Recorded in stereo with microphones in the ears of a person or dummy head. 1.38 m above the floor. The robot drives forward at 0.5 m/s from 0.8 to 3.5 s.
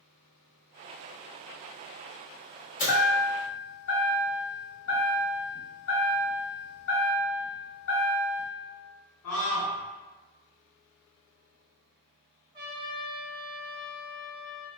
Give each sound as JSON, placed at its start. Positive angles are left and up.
{"t": 2.8, "sound": "a chime", "side_deg": 45, "distance_m": 1.8}
{"t": 9.2, "sound": "a scream", "side_deg": 80, "distance_m": 0.9}
{"t": 12.5, "sound": "a trumpet", "side_deg": 5, "distance_m": 1.3}